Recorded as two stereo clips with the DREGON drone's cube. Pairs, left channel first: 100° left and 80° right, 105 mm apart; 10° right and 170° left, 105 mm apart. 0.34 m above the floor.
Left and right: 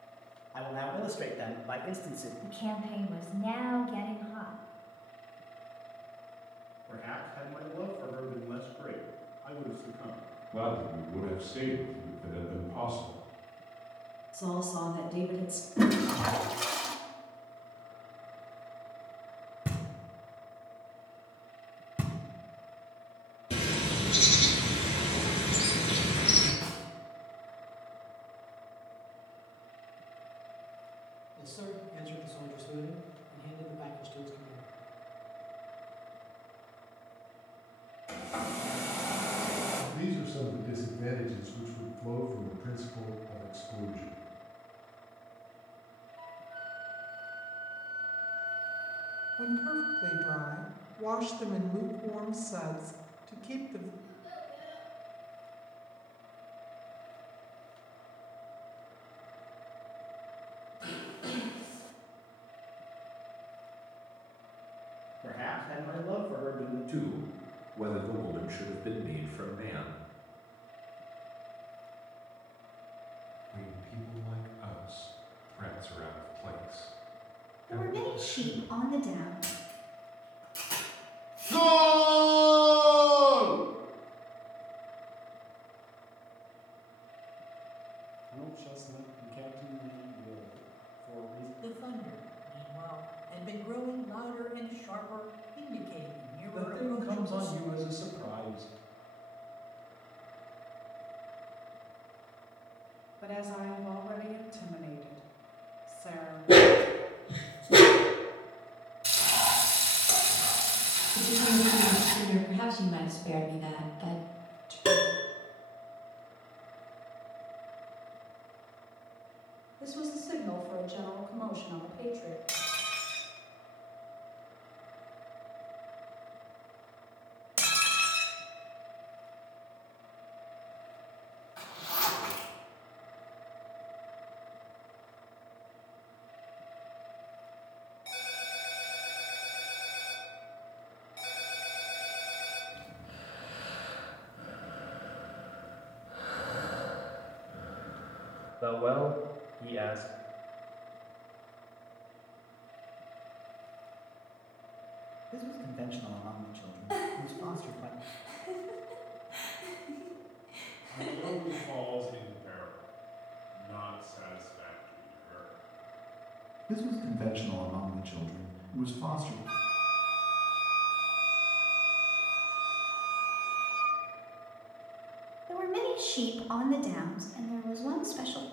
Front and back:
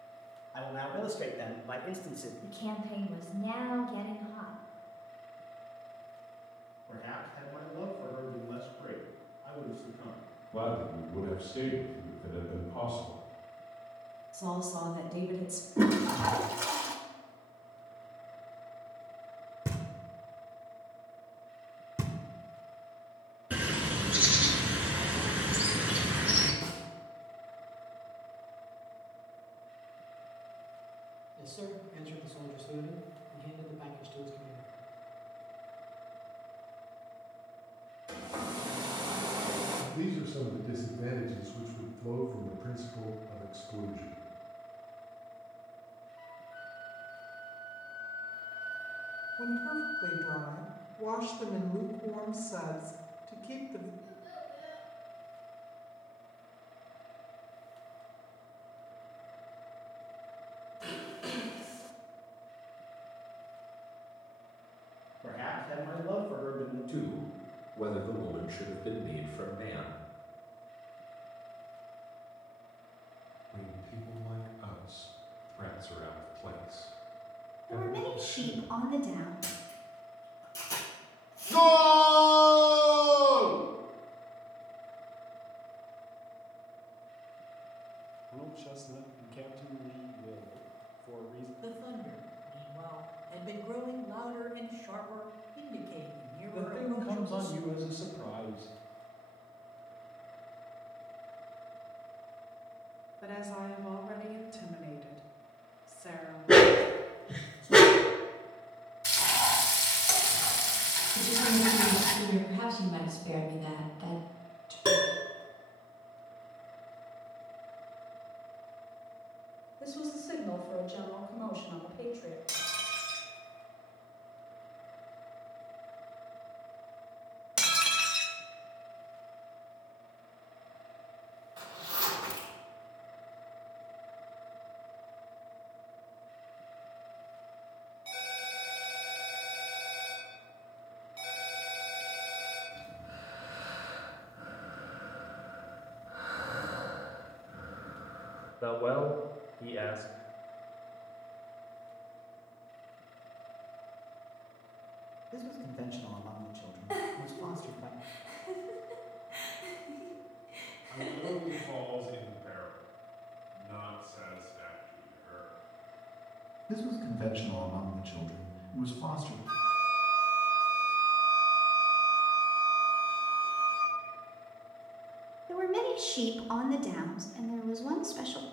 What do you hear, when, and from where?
0.5 s a man speaking: 40° left, 1.8 m; by 2.3 s 65° left, 0.9 m
2.4 s a woman speaking: 30° left, 1.2 m
6.9 s a man speaking: 35° left, 3 m
10.5 s a man speaking: straight ahead, 2.5 m
14.3 s a woman speaking: 125° left, 2 m
15.8 s a toilet flushing: 170° right, 0.7 m
19.6 s knocking: 140° right, 0.7 m
23.5 s a bird: 95° left, 1.1 m
26.6 s a snare drum: 10° left, 1.2 m
31.4 s a man speaking: 90° left, 2.0 m
38.1 s a hair dryer: 150° left, 1.0 m
39.9 s a man speaking: 140° left, 1.8 m
46.2 s a flute: 60° right, 1.4 m
49.4 s a woman speaking: straight ahead, 1.1 m
54.0 s a child speaking: 105° left, 2.5 m
60.8 s throat clearing: 75° left, 0.7 m
65.2 s a man speaking: 60° left, 2.5 m
66.9 s a man speaking: 20° right, 1.5 m
73.5 s a man speaking: 30° left, 2.5 m
77.7 s a woman speaking: 95° left, 3 m
79.4 s a camera shutter: 45° left, 3 m
81.5 s a shout: 30° left, 1.3 m
88.3 s a man speaking: 95° right, 1.2 m
91.6 s a man speaking: 135° left, 0.9 m
96.5 s a man speaking: 65° right, 1.7 m
103.2 s a woman speaking: 75° left, 1.8 m
106.5 s a dog barking: 70° left, 1.3 m
109.0 s frying: 75° right, 1.5 m
111.2 s a woman speaking: 125° left, 3 m
114.8 s a piano: 125° left, 1.8 m
119.8 s a woman speaking: 50° right, 1.7 m
122.5 s dishes clattering: 165° left, 0.9 m
127.6 s dishes clattering: 115° right, 0.6 m
131.6 s a zipper: 130° left, 1.6 m
138.1 s a ringtone: 140° left, 2.5 m
142.7 s breathing: 115° left, 0.9 m
148.6 s a man speaking: 50° right, 0.9 m
155.3 s a man speaking: 25° right, 1.0 m
156.9 s a giggle: 105° left, 1.6 m
160.9 s a man speaking: 100° left, 2.5 m
166.7 s a man speaking: 5° right, 2.5 m
169.4 s a flute: 25° left, 3.5 m
175.5 s a woman speaking: 120° right, 0.9 m